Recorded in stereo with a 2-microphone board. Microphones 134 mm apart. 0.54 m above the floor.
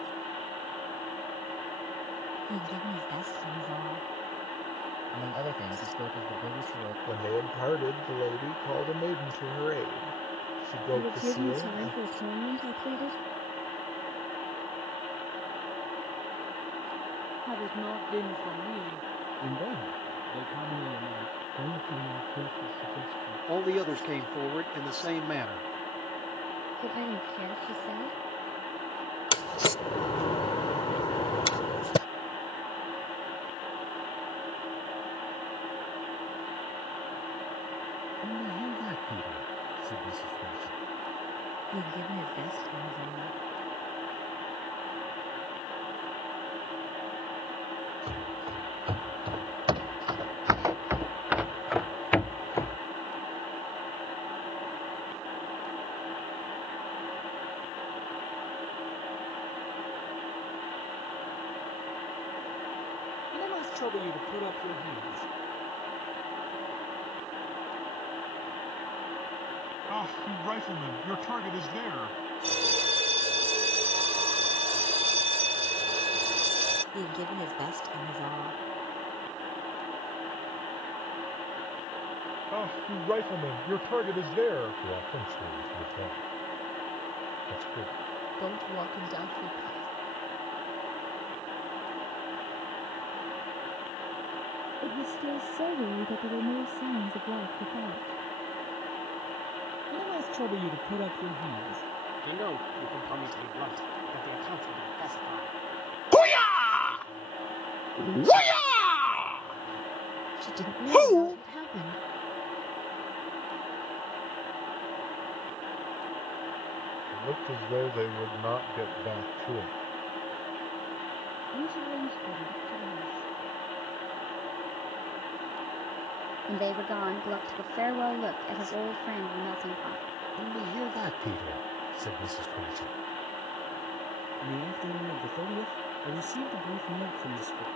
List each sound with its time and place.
2.5 s a woman speaking: 40° right (ahead or behind)
5.1 s a man speaking: 30° right (ahead or behind)
7.1 s a man speaking: 25° left (ahead or behind)
10.9 s a woman speaking: 75° right (ahead or behind)
17.5 s a woman speaking: 5° right (ahead or behind)
19.4 s a man speaking: 60° right (ahead or behind)
21.6 s a man speaking: 50° right (ahead or behind)
23.5 s a man speaking: 10° right (ahead or behind)
26.8 s a woman speaking: 55° right (ahead or behind)
29.3 s a door slam: 45° left (ahead or behind)
38.2 s a man speaking: 5° right (ahead or behind)
41.7 s a woman speaking: 85° right
48.1 s running footsteps: 50° right (ahead or behind); by 52.8 s 30° left (ahead or behind)
63.3 s a man speaking: 55° left (ahead or behind)
69.9 s a man speaking: 5° right (ahead or behind)
72.4 s a bell: 50° right (ahead or behind)
76.9 s a woman speaking: 45° right (ahead or behind)
82.5 s a man speaking: 15° right (ahead or behind)
84.8 s a man speaking: 55° left (ahead or behind)
88.4 s a woman speaking: 35° left (ahead or behind)
94.8 s a woman speaking: 65° right (ahead or behind)
99.9 s a man speaking: 55° right (ahead or behind)
102.2 s a man speaking: 35° right (ahead or behind)
106.1 s a shout: 10° left (ahead or behind)
110.4 s a woman speaking: centre (ahead or behind)
117.1 s a man speaking: 15° right (ahead or behind)
121.5 s a woman speaking: 10° right (ahead or behind)
126.5 s a woman speaking: 25° right (ahead or behind)
130.4 s a man speaking: 35° right (ahead or behind)
134.4 s a man speaking: 70° right (ahead or behind)